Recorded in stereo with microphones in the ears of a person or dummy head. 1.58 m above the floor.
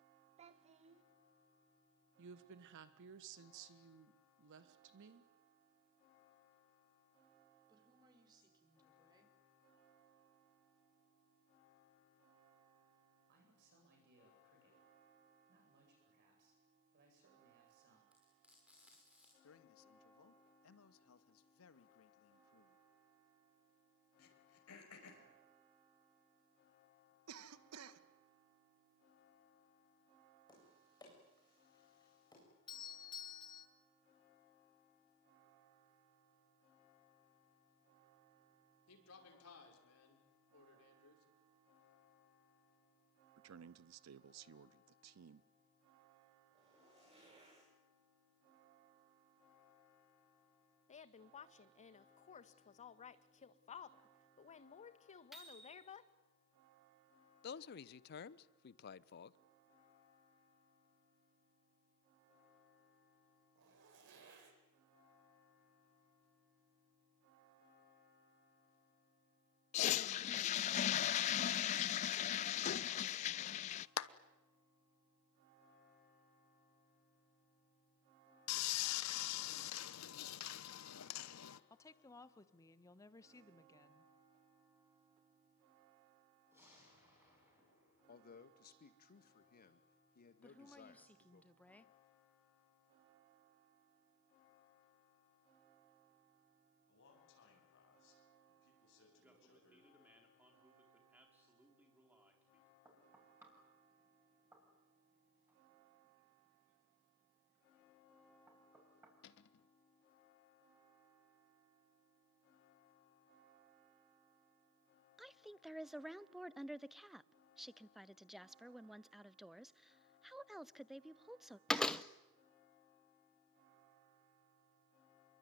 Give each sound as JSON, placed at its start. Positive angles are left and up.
{"t": 0.4, "sound": "a child speaking", "side_deg": -40, "distance_m": 1.1}
{"t": 2.2, "sound": "a woman speaking", "side_deg": -75, "distance_m": 1.7}
{"t": 7.7, "sound": "a woman speaking", "side_deg": -20, "distance_m": 5.5}
{"t": 13.3, "sound": "a man speaking", "side_deg": -65, "distance_m": 8.5}
{"t": 18.1, "sound": "frying", "side_deg": -10, "distance_m": 6.0}
{"t": 19.4, "sound": "a man speaking", "side_deg": 75, "distance_m": 1.8}
{"t": 24.2, "sound": "throat clearing", "side_deg": 80, "distance_m": 5.5}
{"t": 27.3, "sound": "a cough", "side_deg": -80, "distance_m": 2.0}
{"t": 30.5, "sound": "tapping", "side_deg": 15, "distance_m": 7.5}
{"t": 32.7, "sound": "a doorbell", "side_deg": 30, "distance_m": 2.0}
{"t": 38.9, "sound": "a man speaking", "side_deg": 85, "distance_m": 6.0}
{"t": 43.4, "sound": "a man speaking", "side_deg": -75, "distance_m": 0.7}
{"t": 46.5, "sound": "a zipper", "side_deg": -40, "distance_m": 7.0}
{"t": 50.9, "sound": "a woman speaking", "side_deg": 35, "distance_m": 1.3}
{"t": 55.3, "sound": "a microwave", "side_deg": -5, "distance_m": 2.0}
{"t": 57.4, "sound": "a man speaking", "side_deg": 60, "distance_m": 0.9}
{"t": 63.5, "sound": "a zipper", "side_deg": -75, "distance_m": 4.5}
{"t": 69.7, "sound": "a toilet flushing", "side_deg": 45, "distance_m": 0.5}
{"t": 74.0, "sound": "a clap", "side_deg": 80, "distance_m": 0.9}
{"t": 78.5, "sound": "sawing", "side_deg": 85, "distance_m": 1.1}
{"t": 81.7, "sound": "a woman speaking", "side_deg": 25, "distance_m": 1.4}
{"t": 86.5, "sound": "an explosion", "side_deg": -20, "distance_m": 9.5}
{"t": 88.1, "sound": "a man speaking", "side_deg": 45, "distance_m": 1.8}
{"t": 90.4, "sound": "a woman speaking", "side_deg": 5, "distance_m": 1.1}
{"t": 96.9, "sound": "a man speaking", "side_deg": 60, "distance_m": 9.5}
{"t": 99.2, "sound": "a man speaking", "side_deg": -10, "distance_m": 4.5}
{"t": 102.8, "sound": "knocking", "side_deg": -10, "distance_m": 6.5}
{"t": 109.2, "sound": "a cupboard door", "side_deg": 65, "distance_m": 1.2}
{"t": 115.2, "sound": "a woman speaking", "side_deg": 0, "distance_m": 0.6}
{"t": 121.7, "sound": "a door slam", "side_deg": 10, "distance_m": 0.8}